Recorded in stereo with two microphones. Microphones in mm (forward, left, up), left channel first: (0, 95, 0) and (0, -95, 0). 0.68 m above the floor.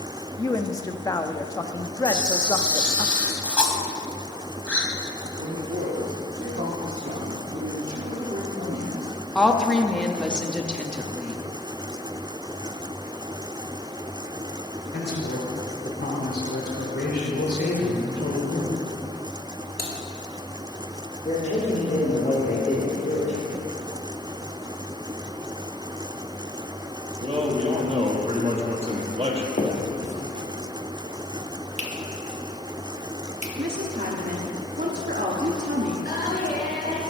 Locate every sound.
0.4 s a woman speaking: 20° left (ahead or behind), 0.5 m
2.0 s a camera shutter: 5° left (ahead or behind), 1.5 m
5.4 s a man speaking: 60° right (ahead or behind), 1.3 m
9.3 s a woman speaking: 5° left (ahead or behind), 0.8 m
14.9 s a man speaking: 65° left (ahead or behind), 3 m
19.8 s typing on a keyboard: 50° right (ahead or behind), 1.5 m
21.2 s a man speaking: 40° left (ahead or behind), 2 m
27.2 s a man speaking: 30° right (ahead or behind), 1.3 m
29.6 s a finger snap: 40° left (ahead or behind), 1.2 m
33.6 s a woman speaking: 60° right (ahead or behind), 1.0 m
36.0 s singing: 55° left (ahead or behind), 3 m